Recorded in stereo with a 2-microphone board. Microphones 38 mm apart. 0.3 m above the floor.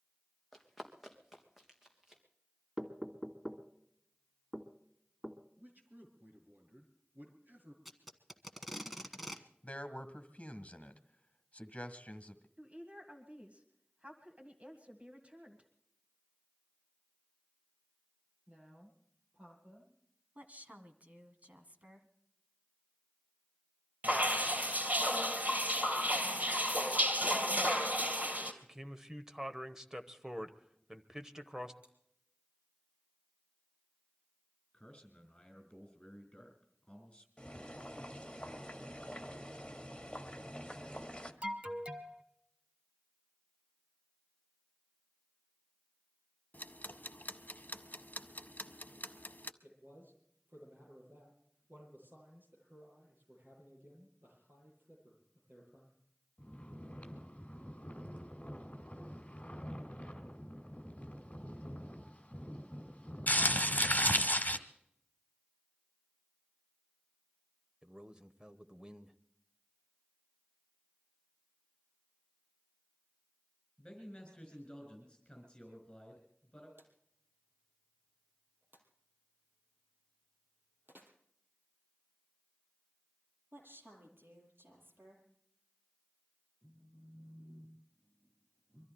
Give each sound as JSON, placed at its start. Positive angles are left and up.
{"t": 0.5, "sound": "running footsteps", "side_deg": 0, "distance_m": 2.5}
{"t": 2.8, "sound": "knocking", "side_deg": -10, "distance_m": 2.0}
{"t": 5.6, "sound": "a man speaking", "side_deg": -60, "distance_m": 5.0}
{"t": 7.8, "sound": "tape being pulled", "side_deg": -5, "distance_m": 1.2}
{"t": 9.6, "sound": "a man speaking", "side_deg": 40, "distance_m": 1.4}
{"t": 12.6, "sound": "a woman speaking", "side_deg": -35, "distance_m": 2.0}
{"t": 18.5, "sound": "a woman speaking", "side_deg": -30, "distance_m": 10.0}
{"t": 20.4, "sound": "a woman speaking", "side_deg": -45, "distance_m": 2.0}
{"t": 24.0, "sound": "dripping", "side_deg": -45, "distance_m": 2.5}
{"t": 28.6, "sound": "a man speaking", "side_deg": -15, "distance_m": 1.0}
{"t": 31.8, "sound": "chewing", "side_deg": -35, "distance_m": 4.0}
{"t": 34.7, "sound": "a man speaking", "side_deg": 25, "distance_m": 5.0}
{"t": 37.4, "sound": "boiling", "side_deg": 25, "distance_m": 1.4}
{"t": 41.4, "sound": "an alarm", "side_deg": -30, "distance_m": 1.3}
{"t": 46.5, "sound": "ticking", "side_deg": 60, "distance_m": 0.6}
{"t": 49.6, "sound": "a man speaking", "side_deg": -65, "distance_m": 9.0}
{"t": 56.4, "sound": "snoring", "side_deg": 30, "distance_m": 2.5}
{"t": 63.3, "sound": "crumpling", "side_deg": 55, "distance_m": 1.3}
{"t": 67.8, "sound": "a man speaking", "side_deg": -25, "distance_m": 0.9}
{"t": 73.8, "sound": "a man speaking", "side_deg": 20, "distance_m": 4.0}
{"t": 76.8, "sound": "a drawer", "side_deg": -85, "distance_m": 3.0}
{"t": 83.5, "sound": "a woman speaking", "side_deg": -80, "distance_m": 7.5}
{"t": 86.6, "sound": "a phone buzzing", "side_deg": -60, "distance_m": 5.0}